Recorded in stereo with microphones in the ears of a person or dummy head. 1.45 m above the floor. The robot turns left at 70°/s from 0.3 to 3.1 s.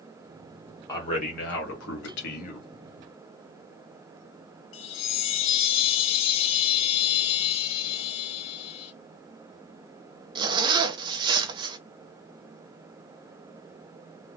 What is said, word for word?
I'm ready now to prove it to you.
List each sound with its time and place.
0.9 s a man speaking: 165° left, 1.2 m; by 2.7 s 40° left, 1.2 m
4.7 s a chime: 75° left (ahead or behind), 1.2 m
10.3 s a zipper: 20° right (ahead or behind), 0.5 m